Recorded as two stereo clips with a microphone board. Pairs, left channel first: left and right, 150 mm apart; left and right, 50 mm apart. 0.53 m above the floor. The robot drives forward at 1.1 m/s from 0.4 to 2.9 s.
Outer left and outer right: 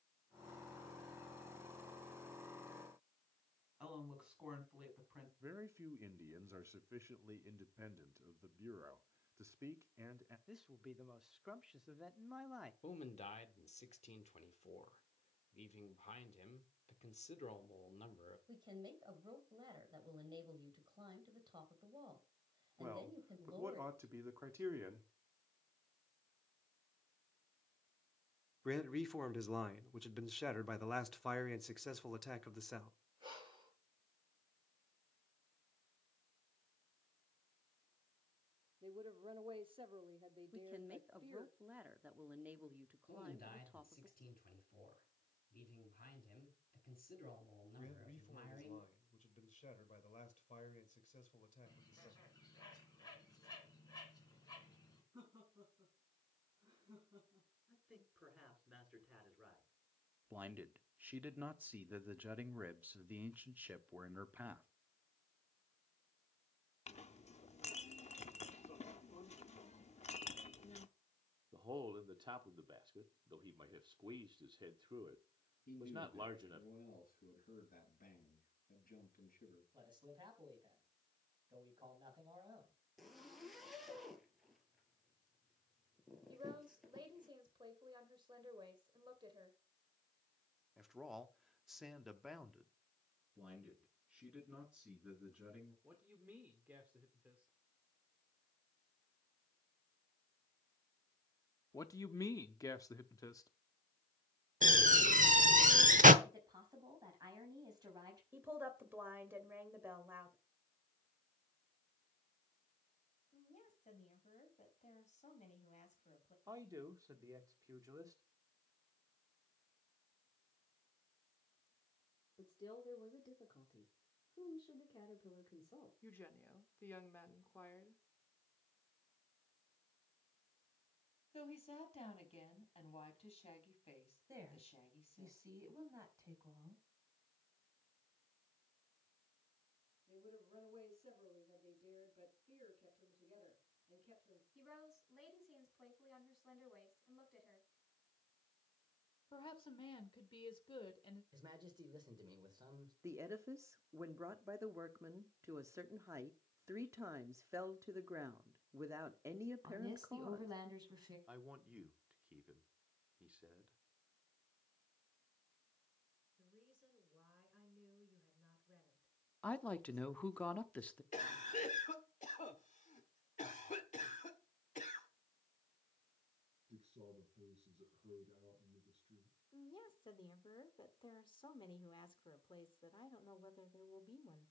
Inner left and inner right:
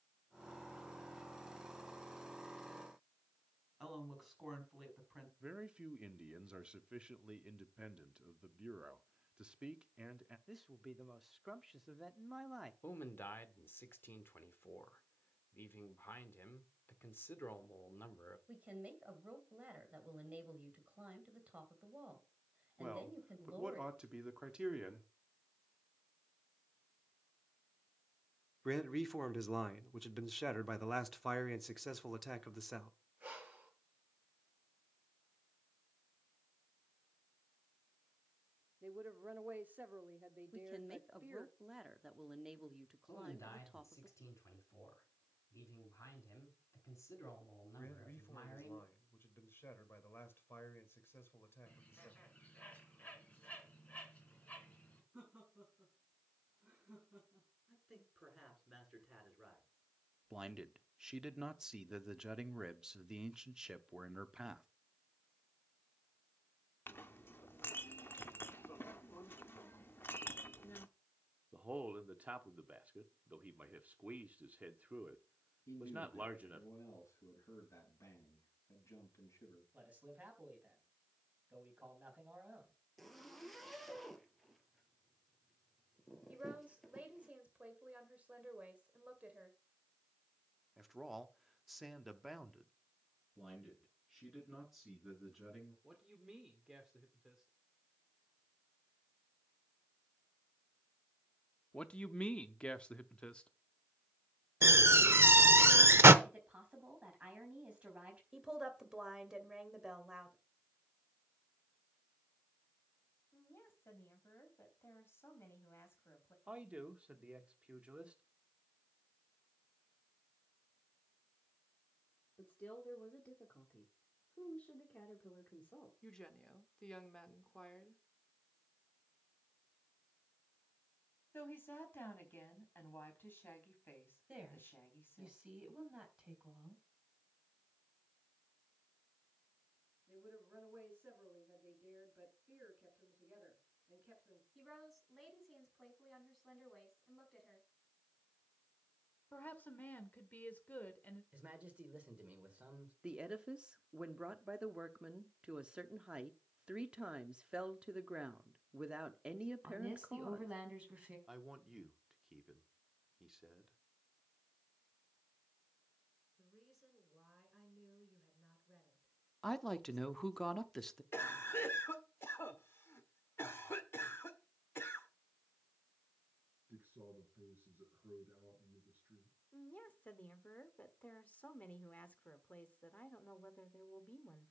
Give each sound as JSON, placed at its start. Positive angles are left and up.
{"t": 3.8, "sound": "a woman speaking", "side_deg": -5, "distance_m": 4.0}
{"t": 5.4, "sound": "a man speaking", "side_deg": -20, "distance_m": 0.6}
{"t": 10.5, "sound": "a man speaking", "side_deg": -5, "distance_m": 0.7}
{"t": 12.8, "sound": "a man speaking", "side_deg": 45, "distance_m": 1.1}
{"t": 18.5, "sound": "a woman speaking", "side_deg": -30, "distance_m": 2.5}
{"t": 22.8, "sound": "a man speaking", "side_deg": -20, "distance_m": 1.2}
{"t": 28.6, "sound": "a man speaking", "side_deg": 0, "distance_m": 0.9}
{"t": 33.2, "sound": "breathing", "side_deg": -30, "distance_m": 5.0}
{"t": 38.8, "sound": "a woman speaking", "side_deg": -35, "distance_m": 0.9}
{"t": 40.5, "sound": "a woman speaking", "side_deg": -10, "distance_m": 0.7}
{"t": 43.1, "sound": "a man speaking", "side_deg": 80, "distance_m": 4.5}
{"t": 47.8, "sound": "a man speaking", "side_deg": 55, "distance_m": 1.9}
{"t": 51.7, "sound": "a bird", "side_deg": 25, "distance_m": 3.0}
{"t": 55.1, "sound": "laughter", "side_deg": -25, "distance_m": 5.0}
{"t": 57.7, "sound": "a man speaking", "side_deg": -5, "distance_m": 7.0}
{"t": 60.3, "sound": "a man speaking", "side_deg": -10, "distance_m": 0.7}
{"t": 66.9, "sound": "a clink", "side_deg": 45, "distance_m": 0.6}
{"t": 71.5, "sound": "a man speaking", "side_deg": -30, "distance_m": 1.0}
{"t": 75.7, "sound": "a man speaking", "side_deg": 75, "distance_m": 4.0}
{"t": 79.7, "sound": "a man speaking", "side_deg": -30, "distance_m": 4.0}
{"t": 83.0, "sound": "a zipper", "side_deg": 0, "distance_m": 1.9}
{"t": 86.3, "sound": "a woman speaking", "side_deg": -30, "distance_m": 1.7}
{"t": 90.8, "sound": "a man speaking", "side_deg": -5, "distance_m": 0.9}
{"t": 93.3, "sound": "a man speaking", "side_deg": 0, "distance_m": 7.0}
{"t": 95.8, "sound": "a man speaking", "side_deg": -10, "distance_m": 1.7}
{"t": 101.7, "sound": "a man speaking", "side_deg": 20, "distance_m": 0.6}
{"t": 104.6, "sound": "a door slam", "side_deg": -60, "distance_m": 0.8}
{"t": 106.2, "sound": "a woman speaking", "side_deg": -25, "distance_m": 4.5}
{"t": 108.3, "sound": "a woman speaking", "side_deg": -15, "distance_m": 2.0}
{"t": 113.3, "sound": "a woman speaking", "side_deg": 50, "distance_m": 3.5}
{"t": 116.5, "sound": "a man speaking", "side_deg": -25, "distance_m": 1.4}
{"t": 122.4, "sound": "a woman speaking", "side_deg": 30, "distance_m": 1.6}
{"t": 126.0, "sound": "a woman speaking", "side_deg": 15, "distance_m": 1.4}
{"t": 131.3, "sound": "a woman speaking", "side_deg": 40, "distance_m": 3.5}
{"t": 134.3, "sound": "a woman speaking", "side_deg": -20, "distance_m": 4.0}
{"t": 140.1, "sound": "a woman speaking", "side_deg": -40, "distance_m": 6.5}
{"t": 144.6, "sound": "a woman speaking", "side_deg": 0, "distance_m": 5.5}
{"t": 149.3, "sound": "a woman speaking", "side_deg": 35, "distance_m": 1.6}
{"t": 151.3, "sound": "a man speaking", "side_deg": -30, "distance_m": 2.5}
{"t": 153.0, "sound": "a woman speaking", "side_deg": -20, "distance_m": 0.7}
{"t": 159.6, "sound": "a woman speaking", "side_deg": -25, "distance_m": 3.5}
{"t": 161.3, "sound": "a man speaking", "side_deg": -10, "distance_m": 1.2}
{"t": 166.4, "sound": "a woman speaking", "side_deg": -10, "distance_m": 7.0}
{"t": 169.4, "sound": "a woman speaking", "side_deg": 10, "distance_m": 0.6}
{"t": 171.1, "sound": "a cough", "side_deg": 55, "distance_m": 1.6}
{"t": 176.7, "sound": "a man speaking", "side_deg": -45, "distance_m": 6.0}
{"t": 179.5, "sound": "a woman speaking", "side_deg": 30, "distance_m": 1.3}